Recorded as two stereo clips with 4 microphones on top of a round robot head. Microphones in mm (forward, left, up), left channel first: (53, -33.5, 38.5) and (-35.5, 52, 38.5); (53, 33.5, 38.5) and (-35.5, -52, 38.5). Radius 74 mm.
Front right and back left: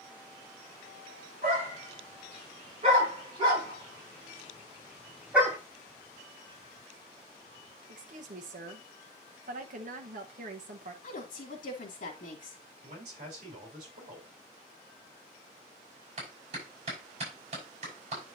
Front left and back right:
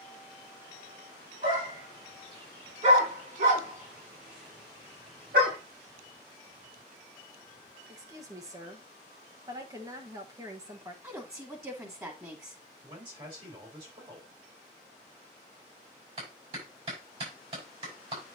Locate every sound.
1.4 s a dog barking: 175° left, 7.5 m; by 5.6 s 140° right, 4 m
7.9 s a woman speaking: 160° left, 1.4 m
11.0 s a woman speaking: 70° right, 3 m
12.8 s a man speaking: 170° left, 4 m
16.2 s a clap: straight behind, 5.5 m